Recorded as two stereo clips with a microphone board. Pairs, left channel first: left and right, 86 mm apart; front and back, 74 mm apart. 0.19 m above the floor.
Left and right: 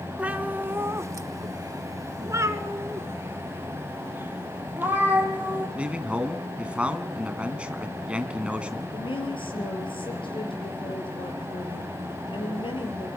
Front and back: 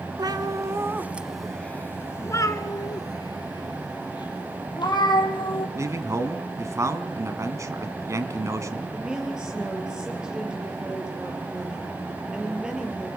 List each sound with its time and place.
0.2 s a cat meowing: 165° right, 1.3 m; by 5.7 s 20° right, 4 m
5.8 s a man speaking: 160° right, 1.6 m
8.9 s a woman speaking: 100° left, 5 m